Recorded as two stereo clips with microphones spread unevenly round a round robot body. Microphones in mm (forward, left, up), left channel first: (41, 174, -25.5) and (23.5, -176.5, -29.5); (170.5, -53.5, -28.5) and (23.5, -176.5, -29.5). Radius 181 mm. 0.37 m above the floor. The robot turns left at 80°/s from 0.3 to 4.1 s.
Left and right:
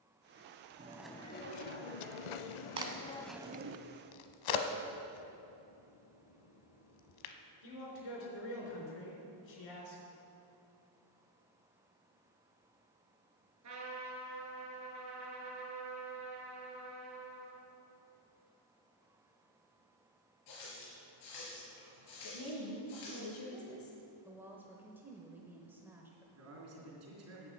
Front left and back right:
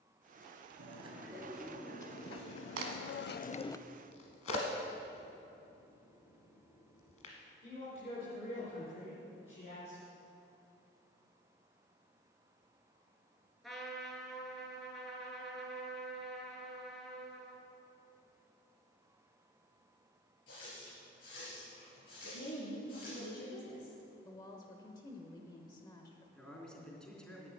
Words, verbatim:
Do you want to go to the real country? She asked. It may mean you have choices. The walls were continually being smashed. Their armies have been too terribly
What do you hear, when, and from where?
0.8 s chewing: 160° right, 0.5 m; by 3.8 s 40° right, 0.5 m
2.8 s a crack: 165° right, 1.0 m; by 7.3 s 85° left, 1.0 m
7.6 s a man speaking: 105° left, 4 m
13.6 s a trumpet: 50° right, 2.5 m
20.5 s a running tap: 80° left, 4.5 m
22.2 s a woman speaking: 65° left, 4 m
24.2 s a woman speaking: 15° right, 0.9 m
26.4 s a man speaking: 45° right, 3.5 m